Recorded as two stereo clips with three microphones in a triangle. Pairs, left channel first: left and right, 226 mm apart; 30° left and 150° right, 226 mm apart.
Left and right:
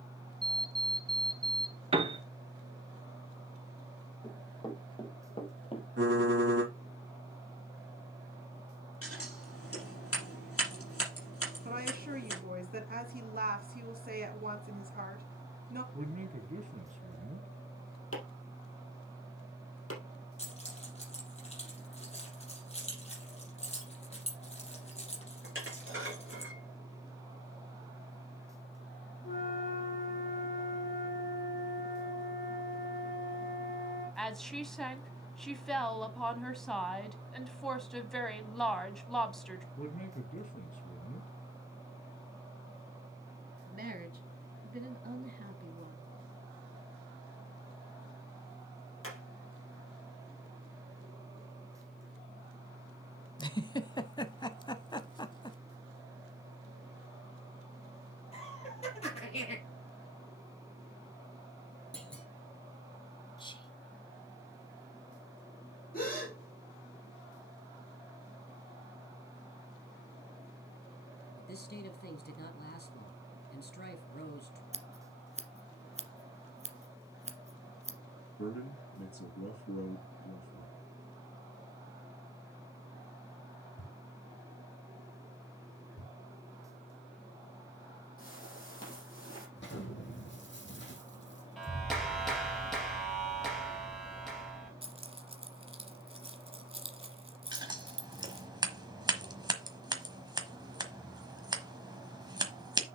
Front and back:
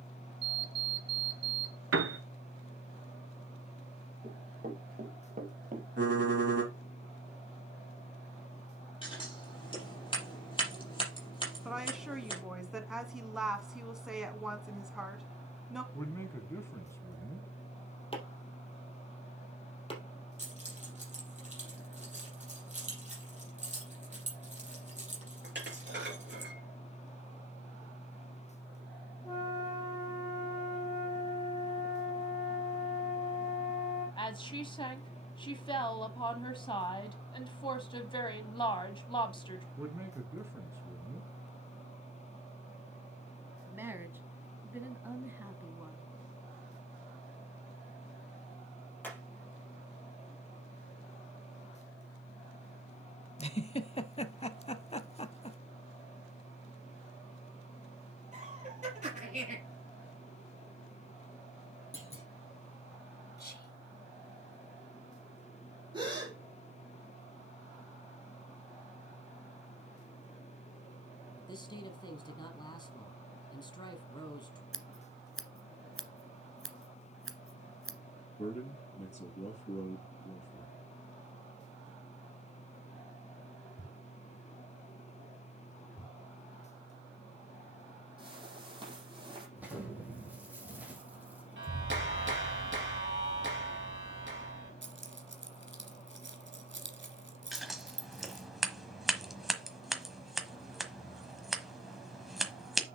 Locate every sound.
0.4 s an alarm clock: 175° left, 1.6 m
1.9 s a piano: 155° right, 0.9 m
4.2 s running footsteps: 160° left, 4.5 m; by 5.9 s 155° left, 2.0 m
6.0 s typing on a keyboard: 120° right, 3 m
9.0 s scissors: 95° left, 5 m
11.7 s a woman speaking: 65° right, 1.7 m
15.9 s a man speaking: 45° right, 1.9 m
18.1 s chopping: 95° left, 3.5 m
20.4 s keys jangling: 150° left, 5 m
25.4 s dishes clattering: 115° right, 3 m
29.2 s a flute: 125° left, 5 m
34.2 s a woman speaking: 5° left, 1.3 m
39.8 s a man speaking: 135° left, 2.0 m
43.7 s a woman speaking: 75° right, 1.4 m
49.0 s hammering: 110° left, 4 m
53.4 s a giggle: 45° left, 0.6 m
58.3 s laughter: 155° left, 5.5 m
61.9 s a clunk: 5° left, 2.5 m
63.4 s whispering: 30° left, 1.6 m
65.9 s a gasp: 140° left, 4.5 m
71.4 s a man speaking: 90° left, 1.5 m
74.7 s scissors: 150° right, 1.3 m
78.4 s a man speaking: 90° left, 5.5 m
83.8 s a thud: 75° left, 3 m
88.2 s a whoosh: 140° left, 5.5 m
89.6 s an explosion: 125° left, 5 m
91.6 s a clap: straight behind, 3.5 m
94.8 s keys jangling: 150° right, 1.3 m
97.5 s scissors: 60° right, 1.3 m